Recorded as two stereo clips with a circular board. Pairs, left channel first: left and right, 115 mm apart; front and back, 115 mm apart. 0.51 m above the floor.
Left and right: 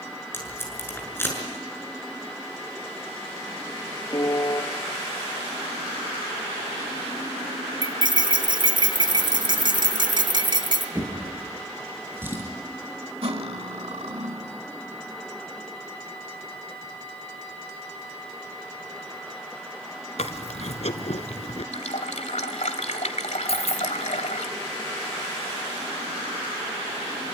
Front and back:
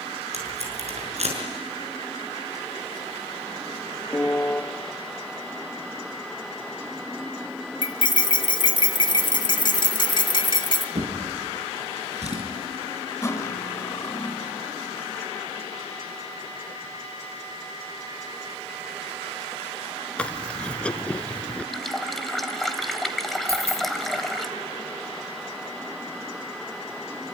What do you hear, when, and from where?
0.3 s tape being pulled: 160° left, 6 m
4.1 s a piano: 70° left, 1.4 m
7.8 s cutlery clinking: 45° right, 1.6 m
10.9 s a drawer: 160° right, 5.5 m
13.2 s cutlery clinking: 60° right, 1.2 m
20.2 s chewing: 80° left, 1.4 m
21.7 s a running tap: 90° left, 1.6 m
23.5 s a dropped coin: 120° left, 1.8 m